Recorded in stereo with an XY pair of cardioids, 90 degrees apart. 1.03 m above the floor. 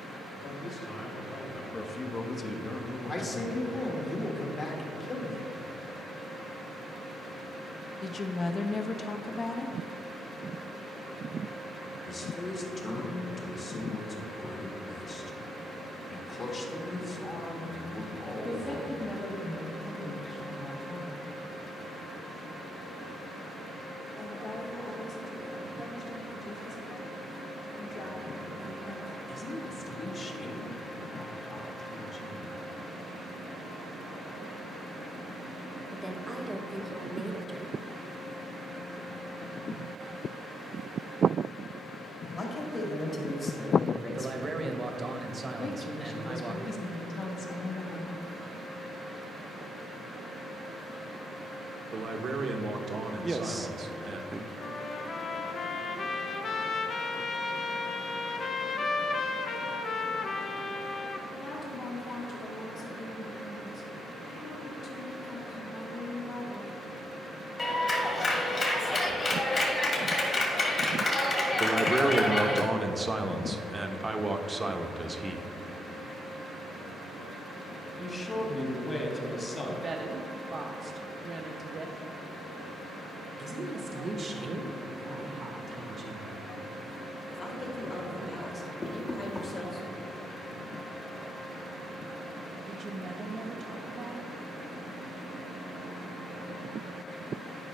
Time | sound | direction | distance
0.3 | a man speaking | 55° left | 1.5 m
1.7 | a man speaking | 40° left | 0.8 m
3.0 | a man speaking | 45° left | 1.5 m
8.0 | a woman speaking | 40° left | 0.7 m
12.1 | a man speaking | 45° left | 1.5 m
18.4 | a woman speaking | 30° left | 1.5 m
24.2 | a woman speaking | 60° left | 2.5 m
29.3 | a woman speaking | 60° left | 1.4 m
35.9 | a woman speaking | 20° right | 0.9 m
42.4 | a man speaking | 40° left | 1.8 m
44.2 | a man speaking | 35° right | 0.9 m
45.6 | a woman speaking | 60° left | 1.3 m
51.9 | a man speaking | 60° right | 0.8 m
53.2 | a man speaking | 25° right | 0.7 m
54.6 | a trumpet | 60° left | 0.7 m
61.3 | a woman speaking | 55° left | 1.8 m
67.6 | a clap | 45° left | 2 m
71.6 | a man speaking | 20° right | 0.7 m
78.0 | a man speaking | 35° left | 1.8 m
79.7 | a woman speaking | 40° right | 0.6 m
83.4 | a woman speaking | 45° right | 0.8 m
87.3 | a woman speaking | 40° left | 1.7 m
88.8 | knocking | 40° left | 1.1 m
92.7 | a woman speaking | 45° right | 0.9 m